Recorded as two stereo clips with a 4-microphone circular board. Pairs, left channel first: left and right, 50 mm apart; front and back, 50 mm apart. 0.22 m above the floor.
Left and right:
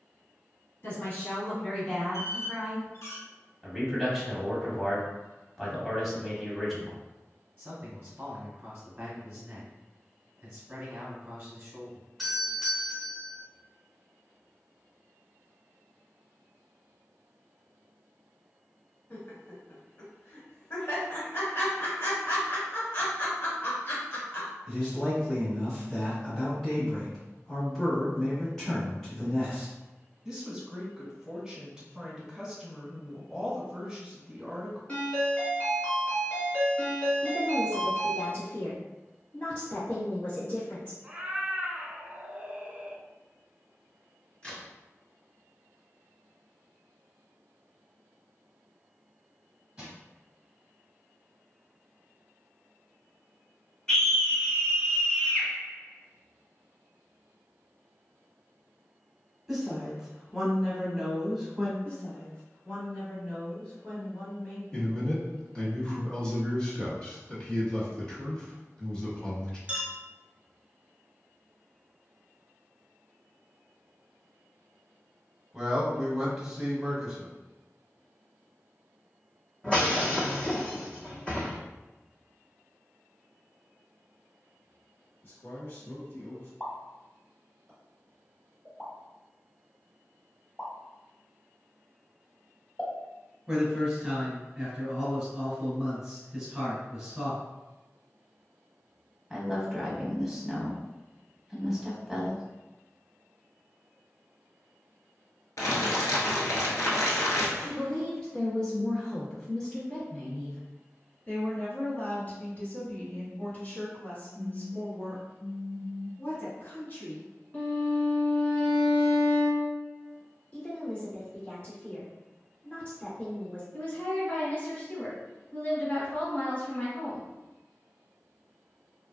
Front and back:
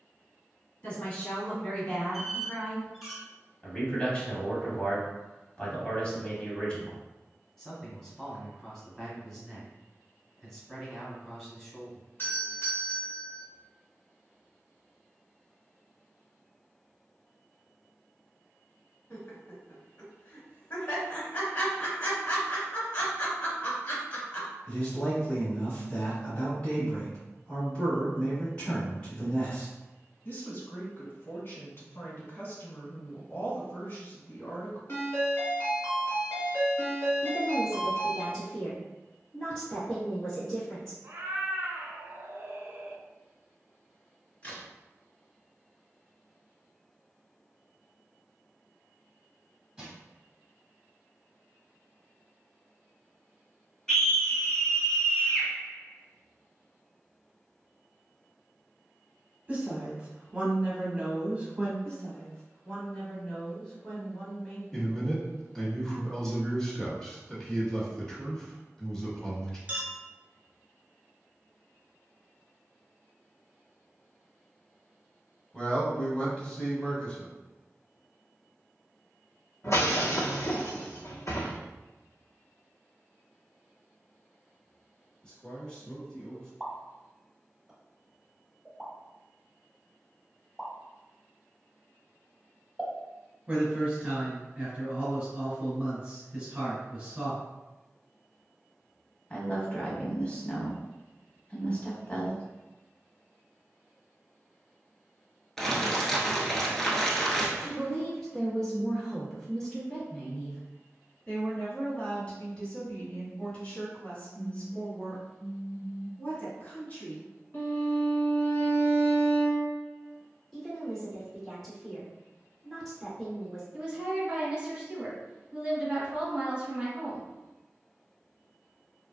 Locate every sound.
0.8 s a woman speaking: 55° left, 1.7 m; by 2.9 s 45° right, 1.3 m
2.1 s a squeak: 95° left, 1.0 m
3.6 s a man speaking: straight ahead, 1.0 m
7.6 s a man speaking: 75° right, 1.1 m
12.2 s a doorbell: 5° left, 1.7 m
19.1 s laughter: 50° left, 1.8 m
24.7 s a man speaking: 10° left, 1.5 m
30.2 s a woman speaking: 10° right, 2.0 m
34.9 s a ringtone: 25° left, 1.6 m
37.2 s a woman speaking: 60° left, 1.2 m
41.0 s a cat meowing: 150° right, 0.5 m
44.4 s a crack: 35° left, 1.8 m
49.8 s crushing: 130° right, 1.4 m
53.9 s a scream: 45° left, 0.9 m
59.5 s a woman speaking: 175° right, 1.3 m
61.9 s a woman speaking: 50° left, 1.6 m
64.7 s a man speaking: 60° left, 1.0 m
69.7 s a clink: 145° right, 1.0 m
75.5 s a man speaking: 20° right, 1.1 m
79.6 s breaking glass: 20° left, 1.1 m
85.2 s a man speaking: 70° left, 1.6 m
86.6 s a pop: 100° left, 0.9 m
93.5 s a man speaking: 160° right, 1.5 m
99.3 s a woman speaking: 15° right, 1.1 m
105.6 s crumpling: 85° left, 0.8 m
107.6 s a woman speaking: 50° left, 1.0 m
111.3 s a woman speaking: 60° left, 2.0 m
114.4 s a phone buzzing: 90° left, 0.6 m
116.2 s a woman speaking: 50° left, 1.6 m
117.5 s a violin: 35° left, 0.9 m
120.5 s a woman speaking: 80° left, 1.4 m
123.7 s a woman speaking: 125° left, 1.3 m